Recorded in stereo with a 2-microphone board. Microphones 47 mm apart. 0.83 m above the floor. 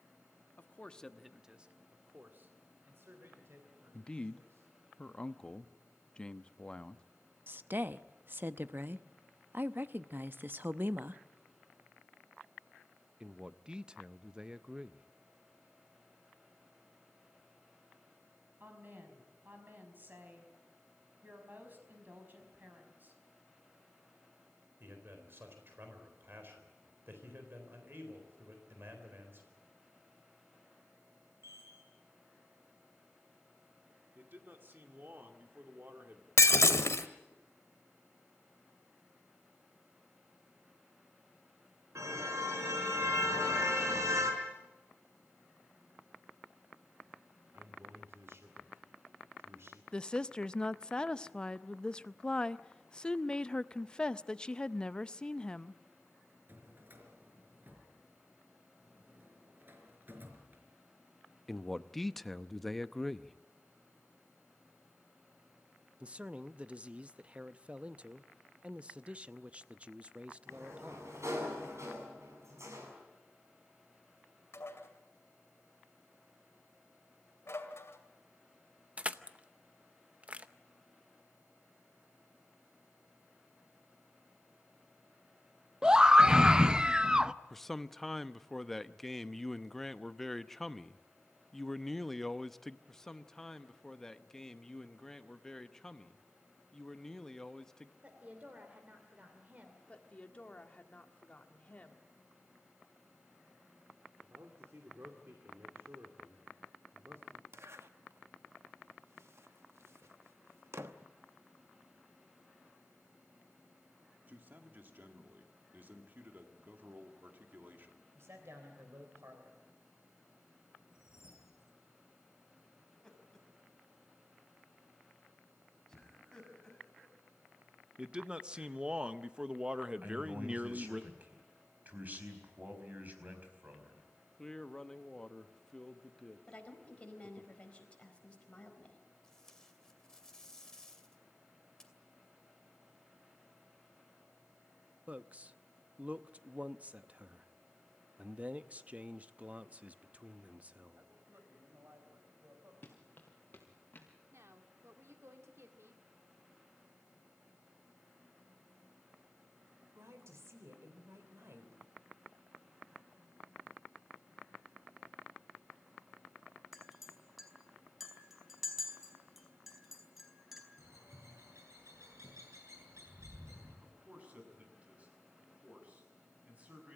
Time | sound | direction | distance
0.6 | a man speaking | 40° left (ahead or behind) | 1.1 m
3.9 | a man speaking | 20° left (ahead or behind) | 0.8 m
7.5 | a woman speaking | 45° right (ahead or behind) | 0.8 m
13.2 | a man speaking | 15° right (ahead or behind) | 0.5 m
18.6 | a woman speaking | 45° right (ahead or behind) | 5 m
24.8 | a man speaking | 50° right (ahead or behind) | 4 m
31.4 | a chime | 85° right | 10 m
34.1 | a man speaking | 45° right (ahead or behind) | 2 m
36.4 | breaking glass | 75° left (ahead or behind) | 1.4 m
42.0 | a car horn | 85° right | 5 m
47.5 | a man speaking | 65° right (ahead or behind) | 2.5 m
49.9 | a woman speaking | 20° left (ahead or behind) | 0.5 m
56.5 | a drawer | 45° right (ahead or behind) | 4.5 m
61.5 | a man speaking | 5° left (ahead or behind) | 0.6 m
66.0 | a man speaking | 25° right (ahead or behind) | 0.6 m
70.5 | a sliding door | 80° right | 8 m
74.5 | dishes clattering | 60° left (ahead or behind) | 2.5 m
79.0 | crushing | 25° right (ahead or behind) | 0.7 m
85.8 | a scream | 15° right (ahead or behind) | 0.6 m
87.5 | a man speaking | 5° left (ahead or behind) | 0.7 m
92.9 | a man speaking | 15° left (ahead or behind) | 1.0 m
98.0 | a woman speaking | 35° right (ahead or behind) | 3 m
99.9 | a woman speaking | 30° left (ahead or behind) | 2 m
104.2 | a man speaking | 60° right (ahead or behind) | 2.5 m
107.5 | a zipper | 65° right (ahead or behind) | 1.1 m
114.3 | a man speaking | 45° right (ahead or behind) | 2 m
118.2 | a man speaking | 65° right (ahead or behind) | 3 m
120.9 | a whoosh | 75° left (ahead or behind) | 4 m
122.8 | laughter | 15° left (ahead or behind) | 5.5 m
128.0 | a man speaking | 20° right (ahead or behind) | 0.8 m
130.0 | a man speaking | 35° right (ahead or behind) | 4.5 m
134.4 | a man speaking | 15° left (ahead or behind) | 1.2 m
136.5 | a woman speaking | 25° left (ahead or behind) | 4.5 m
139.2 | tape being pulled | 10° left (ahead or behind) | 2.5 m
145.1 | a man speaking | 30° right (ahead or behind) | 0.8 m
151.0 | a man speaking | 60° right (ahead or behind) | 5 m
152.8 | running footsteps | 45° left (ahead or behind) | 4 m
154.3 | a woman speaking | 65° right (ahead or behind) | 2.5 m
159.9 | a woman speaking | 65° right (ahead or behind) | 4 m
166.7 | a clink | 5° right (ahead or behind) | 4.5 m
170.8 | a bird | 85° right | 8.5 m
173.8 | a man speaking | 30° right (ahead or behind) | 7 m